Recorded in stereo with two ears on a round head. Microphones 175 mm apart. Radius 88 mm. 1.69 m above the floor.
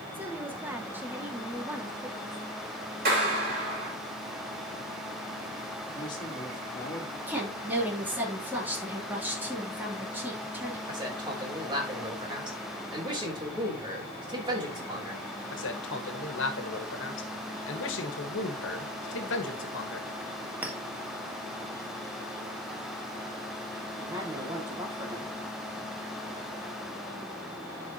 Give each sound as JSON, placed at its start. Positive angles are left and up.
{"t": 0.1, "sound": "a woman speaking", "side_deg": -10, "distance_m": 1.7}
{"t": 3.0, "sound": "a clap", "side_deg": -50, "distance_m": 3.5}
{"t": 6.0, "sound": "a man speaking", "side_deg": 25, "distance_m": 3.5}
{"t": 7.3, "sound": "a woman speaking", "side_deg": -10, "distance_m": 3.5}
{"t": 10.9, "sound": "a man speaking", "side_deg": -25, "distance_m": 3.5}
{"t": 15.5, "sound": "a man speaking", "side_deg": 65, "distance_m": 1.8}
{"t": 20.6, "sound": "a clink", "side_deg": -10, "distance_m": 1.5}
{"t": 24.0, "sound": "a woman speaking", "side_deg": -20, "distance_m": 1.9}